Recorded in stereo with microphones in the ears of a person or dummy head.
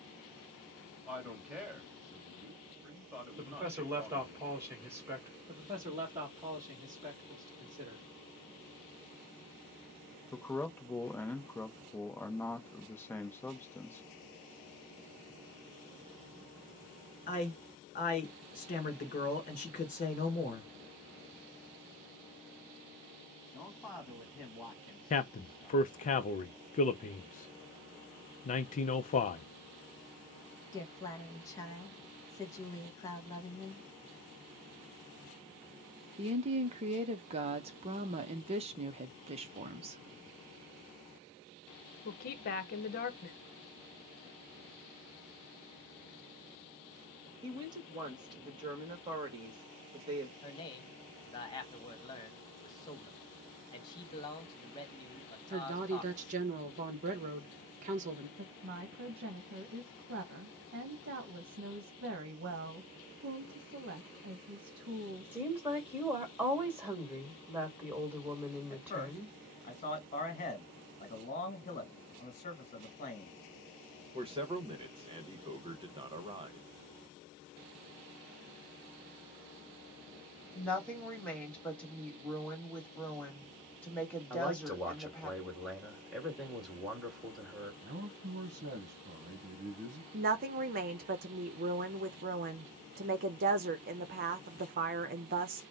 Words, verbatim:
I don't care, said the youth, for he thought it was not. The professor left off polishing his spectacles. The professor left off polishing his spectacles to consider. The corruptible and incorruptible are not of the same substance. I, I, stammered the girl, and she could say no more. Don't bother with him, Watkins. Captain, First Cavalry, Philippines, nineteen oh five. Dear flattering child, said Julia Cloud lovingly. The Indian creative gods Brahma and Vishnu had fish forms. We'll keep back in the dark now. He went at once to the German authorities, but they had... Her name, as I afterward learned, was Sola, and she belonged to the retinue of Her doughty Dutch general, von Bredrode, counseled him. But my progenitor is clever, and doubtless knows very well whom to select as his tools. Seems like you are always hungry, laughed the older woman in at return. First, I saw it far ahead, like a long hillock on the surface of the plain. For several minutes, Andy Vogler did not arrive. Nothing remained but to meet ruin with ruin, to make a desert. I liked to watch her play with Lena. Everything was wonderful to her. Now, if you are satisfied that it is... Nothing remained but to meet ruin with ruin, to make a desert in the path of the fire, and thus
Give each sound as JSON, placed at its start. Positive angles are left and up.
{"t": 1.1, "sound": "a man speaking", "side_deg": 0, "distance_m": 2.0}
{"t": 3.4, "sound": "a man speaking", "side_deg": -15, "distance_m": 1.9}
{"t": 5.5, "sound": "a man speaking", "side_deg": -20, "distance_m": 1.7}
{"t": 10.3, "sound": "a man speaking", "side_deg": 10, "distance_m": 0.8}
{"t": 17.3, "sound": "a man speaking", "side_deg": 40, "distance_m": 1.7}
{"t": 23.5, "sound": "a man speaking", "side_deg": 5, "distance_m": 2.0}
{"t": 25.1, "sound": "a man speaking", "side_deg": 35, "distance_m": 0.5}
{"t": 30.7, "sound": "a woman speaking", "side_deg": 20, "distance_m": 1.5}
{"t": 36.2, "sound": "a woman speaking", "side_deg": -35, "distance_m": 0.7}
{"t": 42.0, "sound": "a woman speaking", "side_deg": 50, "distance_m": 0.8}
{"t": 47.4, "sound": "a woman speaking", "side_deg": -25, "distance_m": 1.6}
{"t": 50.4, "sound": "a man speaking", "side_deg": 25, "distance_m": 1.3}
{"t": 55.5, "sound": "a woman speaking", "side_deg": -40, "distance_m": 1.1}
{"t": 58.4, "sound": "a woman speaking", "side_deg": -55, "distance_m": 1.2}
{"t": 65.3, "sound": "a woman speaking", "side_deg": -5, "distance_m": 1.6}
{"t": 68.7, "sound": "a man speaking", "side_deg": 35, "distance_m": 1.8}
{"t": 74.1, "sound": "a man speaking", "side_deg": -25, "distance_m": 1.1}
{"t": 80.5, "sound": "a woman speaking", "side_deg": 5, "distance_m": 1.8}
{"t": 84.3, "sound": "a man speaking", "side_deg": 0, "distance_m": 1.7}
{"t": 87.8, "sound": "a man speaking", "side_deg": -45, "distance_m": 1.0}
{"t": 90.1, "sound": "a woman speaking", "side_deg": -45, "distance_m": 0.7}